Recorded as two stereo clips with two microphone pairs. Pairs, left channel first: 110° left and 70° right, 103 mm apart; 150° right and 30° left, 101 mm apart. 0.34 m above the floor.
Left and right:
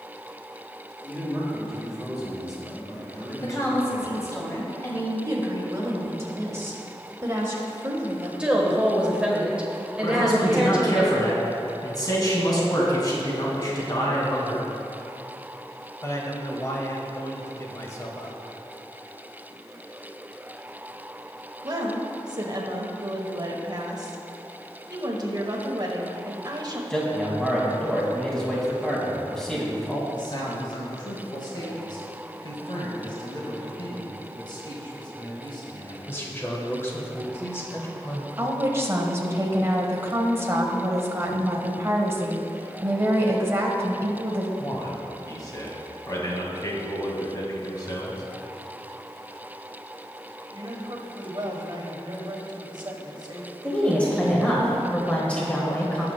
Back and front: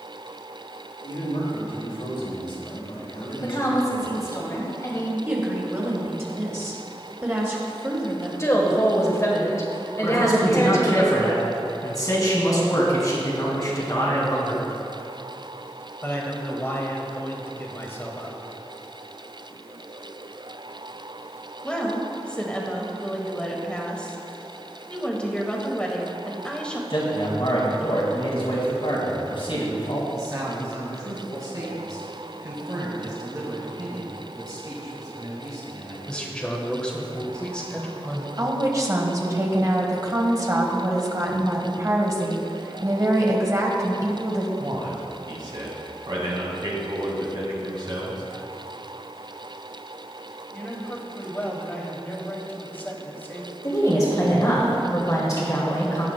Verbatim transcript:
Even Mercury can be frozen in this light. The Thomas and Stein, I mean, he agreed willingly to this, but asked further that. Still, Paul was effeminate, and as a did not care for her, and said she must work if she did not wish to die of hunger. But I don't know why I'm going to get myself out. Well, said Emma, willing to let it pass. We wanted to hear about the wedding, and I shall. Gently unbarring the door, he made his way to the garden and proceeded with all the sounds and truthful statements, confirmed his deliberate opinion with speeches and reasoning. Mister John Wilkes, will please enter on. All rich sums were taken out of the common stock of what is gotten by the piracy, in a very exact and equal division. Why? He said. Are they not capable of defending themselves? You know perfectly well that I have no right to the second. The meaning is plain enough, replied Mister Galloway.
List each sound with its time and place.
1.0 s a man speaking: 150° right, 3 m
3.4 s a woman speaking: 165° left, 2 m
5.2 s a woman speaking: 20° right, 1.9 m
8.4 s a woman speaking: 135° right, 1.2 m
10.0 s a man speaking: 160° left, 2.5 m
16.0 s a man speaking: 155° left, 1.3 m
21.6 s a woman speaking: 75° right, 1.2 m
26.9 s a man speaking: 165° right, 2 m
30.1 s a man speaking: 80° left, 1.9 m
36.1 s a man speaking: 145° left, 1.2 m
38.4 s a woman speaking: 15° right, 1.3 m
44.6 s a man speaking: 65° left, 2.0 m
50.5 s a man speaking: 85° right, 1.3 m
53.6 s a woman speaking: straight behind, 1.4 m